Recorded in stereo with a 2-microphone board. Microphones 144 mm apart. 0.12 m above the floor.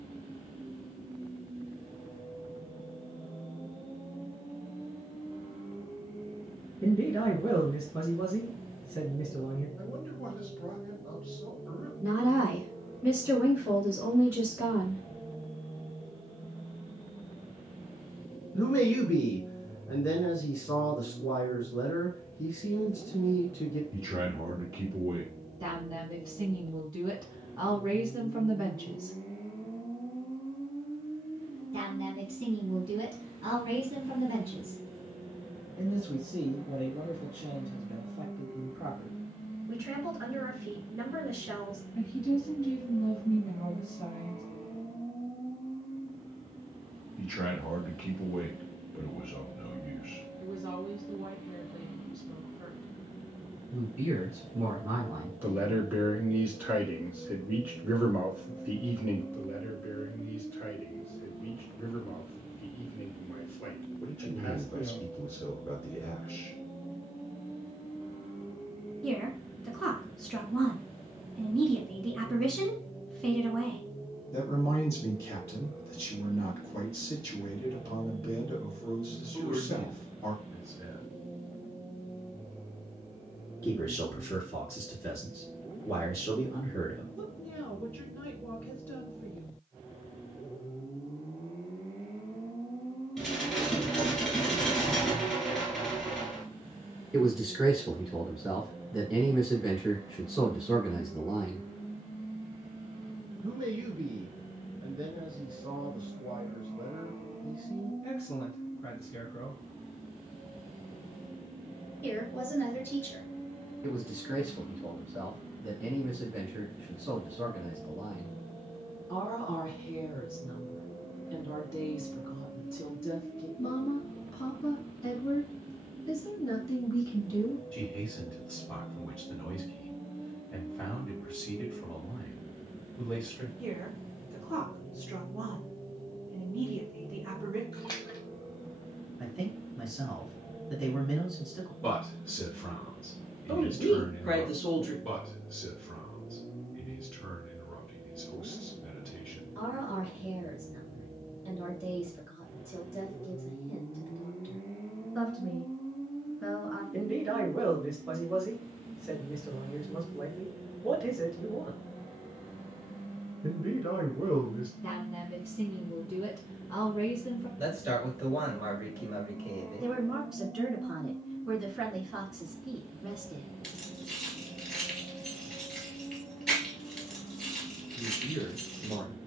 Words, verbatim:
"Indeed I will, Miss Fuzzy Wuzzy," said Mister Lion. "I wonder what has brought him up so early." "Not I. Mister Wingfold is only just gone." "Who may you be?" And then as he saw the squire's letter, he seemed to me to get... He tried hard to keep away. "Damn them, if singing will do it, I'll raise them from the benches." "Damn them, if singing will do it, I'll raise them from the benches." In this we see what a wonderful change has been effected in property. "We trampled under our feet numberless shells." "And he doesn't even love me now," sighed. He tried hard to keep awake, but it was of no use. It was always the white-haired lady who spoke first. "Blue beards, more in my line." The letter bearing these tidings had reached Rivermouth the evening. The letter bearing these tidings had reached Rivermouth the evening of my flight. What did you mean by speaking so about the ash?" Here, the clock struck one, and immediately the apparition faded away. "That reminds me, Captain, that you were not quite situated upon a bed of roses yourself. Are Keepers shall prefer foxes to pheasants. Wires shall be unheard of. Look now what your night walk has done for you." It was disgraceful, he told himself, that any misadventure should so disorganize the line. "Who may you be?" And then as he saw the squire's letter, he seemed... "Excellent," cried the Scarecrow. Here was another teacher. It was disgraceful, he told himself, that any misadventure should so disorganize the line. "Are our hairs numbered, and our days forgotten till death get..." "Mama, Papa, Edward, is there nothing we can do?" She hastened to the spot from which the noise came, and found it proceeded from a lion, who lay straight. Here, the clock struck one, and immediately the apparition... "I think, myself, that they were minnows and stickle." "But," said Franz, in his turn... cried the soldier. "But," said Franz, in his turn interrupting his host's meditation. "Are our hairs numbered, and our days forgotten till death gives a hint to the doctor?" "Loved me, though I..." "Indeed I will, Miss Fuzzy Wuzzy," said Mister Lion most politely. "What is it you want?" "Indeed I will, Miss..." "Damn them, if singing will do it, I'll raise them from..." "Let's start with the one, Mariki Mavrikebe." "There were marks of dirt upon it, where the friendly fox's feet had rested." "Blue beards, more..."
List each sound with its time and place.
6.8 s a man speaking: 25° left (ahead or behind), 1.4 m
9.8 s a man speaking: 10° left (ahead or behind), 1.5 m
12.0 s a woman speaking: 15° right (ahead or behind), 1.1 m
18.5 s a man speaking: 20° left (ahead or behind), 1.2 m
23.9 s a man speaking: 30° right (ahead or behind), 1.8 m
25.6 s a woman speaking: 30° right (ahead or behind), 1.2 m
31.7 s a woman speaking: 30° right (ahead or behind), 1.6 m
35.8 s a man speaking: 15° right (ahead or behind), 1.1 m
39.7 s a woman speaking: 20° right (ahead or behind), 1.5 m
42.0 s a woman speaking: 25° left (ahead or behind), 1.5 m
47.2 s a man speaking: 10° left (ahead or behind), 1.1 m
50.4 s a woman speaking: 30° right (ahead or behind), 1.3 m
53.7 s a man speaking: 25° right (ahead or behind), 1.4 m
55.4 s a man speaking: 15° right (ahead or behind), 1.1 m
59.3 s a man speaking: 15° left (ahead or behind), 1.4 m
64.0 s a man speaking: 15° left (ahead or behind), 1.7 m
69.0 s a woman speaking: 5° left (ahead or behind), 1.2 m
74.3 s a man speaking: 25° left (ahead or behind), 1.5 m
79.3 s a man speaking: 20° right (ahead or behind), 1.5 m
83.6 s a man speaking: 20° left (ahead or behind), 1.8 m
87.2 s a woman speaking: 15° left (ahead or behind), 1.2 m
93.2 s dishes clattering: 5° left (ahead or behind), 1.3 m
97.1 s a man speaking: 5° right (ahead or behind), 1.9 m
103.4 s a man speaking: 35° right (ahead or behind), 1.2 m
108.0 s a man speaking: 25° left (ahead or behind), 1.6 m
112.0 s a woman speaking: 15° left (ahead or behind), 1.4 m
113.8 s a man speaking: 20° right (ahead or behind), 1.0 m
119.1 s a woman speaking: 20° left (ahead or behind), 1.8 m
123.6 s a woman speaking: 30° left (ahead or behind), 1.3 m
127.7 s a man speaking: 10° left (ahead or behind), 1.7 m
133.6 s a woman speaking: 15° right (ahead or behind), 1.5 m
137.7 s a splash: 30° left (ahead or behind), 0.7 m
139.2 s a man speaking: 5° right (ahead or behind), 1.3 m
141.8 s a man speaking: 15° left (ahead or behind), 1.6 m
143.5 s a woman speaking: 5° left (ahead or behind), 1.8 m
145.0 s a man speaking: 5° left (ahead or behind), 1.8 m
149.6 s a woman speaking: 20° right (ahead or behind), 2.0 m
155.2 s a woman speaking: 5° left (ahead or behind), 1.1 m
156.9 s a man speaking: 5° right (ahead or behind), 1.6 m
163.4 s a man speaking: 35° right (ahead or behind), 1.3 m
164.8 s a woman speaking: 20° left (ahead or behind), 1.4 m
167.6 s a man speaking: 20° right (ahead or behind), 1.9 m
169.8 s a woman speaking: 5° right (ahead or behind), 1.2 m
173.6 s keys jangling: 5° left (ahead or behind), 1.4 m
177.9 s a man speaking: 20° left (ahead or behind), 1.3 m